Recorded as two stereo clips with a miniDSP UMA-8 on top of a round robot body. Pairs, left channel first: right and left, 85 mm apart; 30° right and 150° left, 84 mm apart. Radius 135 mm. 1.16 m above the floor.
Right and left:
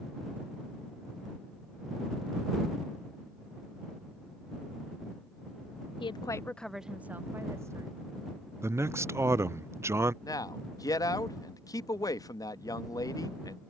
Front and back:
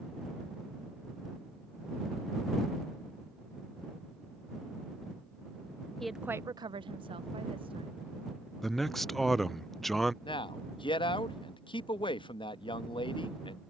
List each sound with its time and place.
6.0 s a woman speaking: 115° right; by 8.1 s 145° left
8.6 s a man speaking: 55° left
10.2 s a man speaking: 45° right